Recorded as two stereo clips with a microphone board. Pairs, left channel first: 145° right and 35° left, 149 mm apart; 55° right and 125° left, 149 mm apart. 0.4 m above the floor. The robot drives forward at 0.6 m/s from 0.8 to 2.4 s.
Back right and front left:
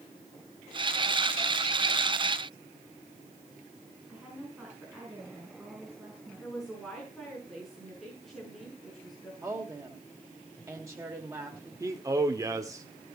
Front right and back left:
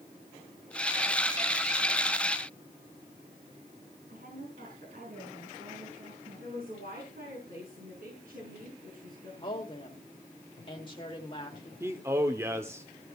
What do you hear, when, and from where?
4.1 s a woman speaking: 115° left, 5.5 m
6.4 s a woman speaking: 125° left, 6 m
9.4 s a woman speaking: 25° right, 1.7 m
11.8 s a man speaking: 75° left, 1.0 m